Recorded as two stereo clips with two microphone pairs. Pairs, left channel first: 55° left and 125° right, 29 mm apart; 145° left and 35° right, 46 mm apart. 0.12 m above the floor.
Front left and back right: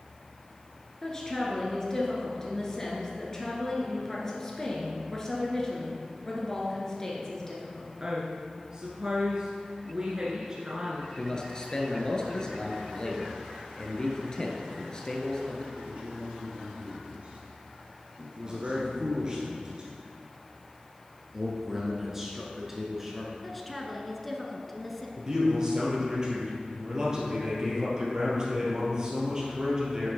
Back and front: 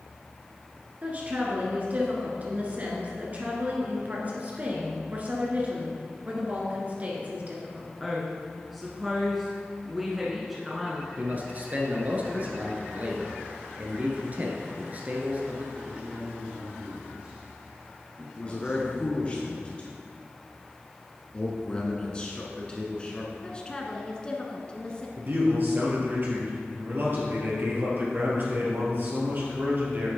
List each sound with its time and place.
1.0 s a woman speaking: 5° right, 1.9 m
8.0 s a woman speaking: 115° right, 1.2 m
11.2 s a man speaking: 5° left, 1.5 m
15.8 s a man speaking: 95° right, 2.5 m
18.4 s a man speaking: 175° right, 1.3 m
21.3 s a man speaking: 170° left, 1.6 m
23.4 s a woman speaking: 125° left, 1.1 m
25.2 s a man speaking: 65° right, 3 m